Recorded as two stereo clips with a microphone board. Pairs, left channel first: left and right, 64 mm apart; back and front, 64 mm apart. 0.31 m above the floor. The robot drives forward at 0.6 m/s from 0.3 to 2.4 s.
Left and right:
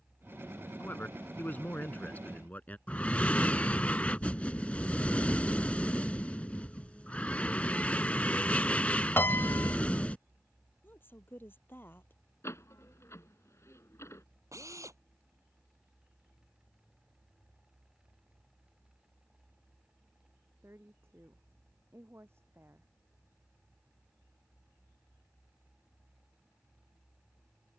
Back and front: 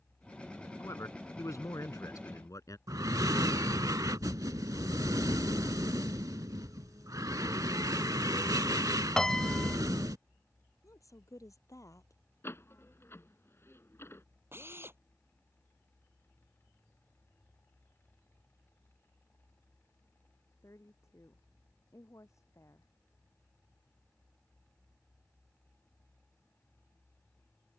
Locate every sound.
0.8 s a man speaking: 145° left; by 2.8 s 155° left
2.9 s breathing: 20° left
9.2 s a piano: 105° left
10.8 s a woman speaking: 145° left
12.4 s a door slam: 130° left
14.5 s a drill: 50° right
20.6 s a woman speaking: 145° right